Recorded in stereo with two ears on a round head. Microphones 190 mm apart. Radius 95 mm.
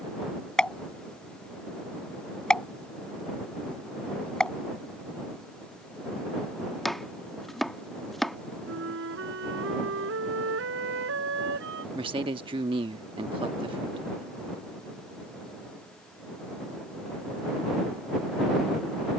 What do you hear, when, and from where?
0.6 s a pop: 5° left (ahead or behind)
6.8 s chopping: centre (ahead or behind)
8.7 s a flute: 60° right (ahead or behind)
11.9 s a man speaking: 25° right (ahead or behind)